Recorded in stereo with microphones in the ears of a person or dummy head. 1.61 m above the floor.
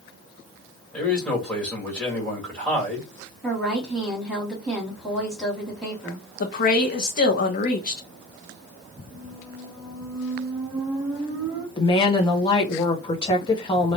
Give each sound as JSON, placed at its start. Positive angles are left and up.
{"t": 0.9, "sound": "a man speaking", "side_deg": 10, "distance_m": 2.0}
{"t": 3.4, "sound": "a woman speaking", "side_deg": 0, "distance_m": 2.0}
{"t": 6.4, "sound": "a woman speaking", "side_deg": 50, "distance_m": 1.0}
{"t": 9.1, "sound": "a squeak", "side_deg": -15, "distance_m": 1.1}
{"t": 11.8, "sound": "a woman speaking", "side_deg": 25, "distance_m": 0.8}